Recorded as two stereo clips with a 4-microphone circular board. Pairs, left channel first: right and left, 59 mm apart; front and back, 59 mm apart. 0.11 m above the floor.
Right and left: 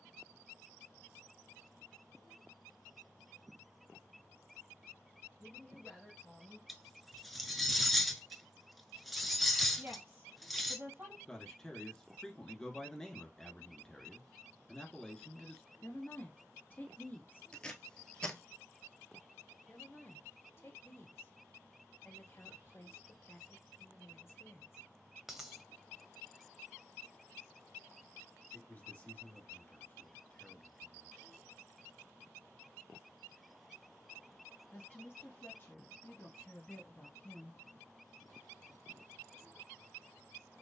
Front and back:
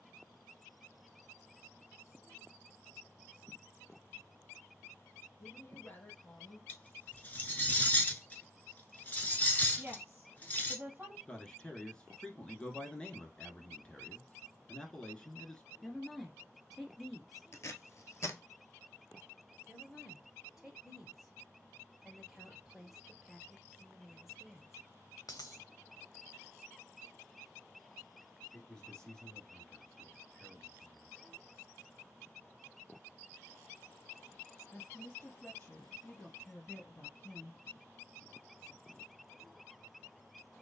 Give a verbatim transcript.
Wouldn't you rather call me? Yes. For the fun. Scottish Terriers frequently go by the name of Aberdeen Terriers. An appellation it is. Never mind. Take these. Never mind. Take these. And the Count placed the package in the man's hands. It was the season of hunters with terrible fires. As to Mister Fletcher, we don't care a bit about him.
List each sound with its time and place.
5.4 s a woman speaking: straight ahead, 1.4 m
6.7 s cutlery clinking: 5° right, 0.7 m
9.8 s a woman speaking: 125° left, 2 m
11.3 s a man speaking: 40° right, 1.1 m
15.8 s a woman speaking: 90° right, 1.3 m
17.5 s tape being pulled: 20° right, 0.7 m
19.7 s a woman speaking: 100° right, 1.7 m
25.3 s a dropped coin: 5° left, 0.8 m
28.5 s a man speaking: 65° right, 1.6 m
34.7 s a woman speaking: 55° right, 2 m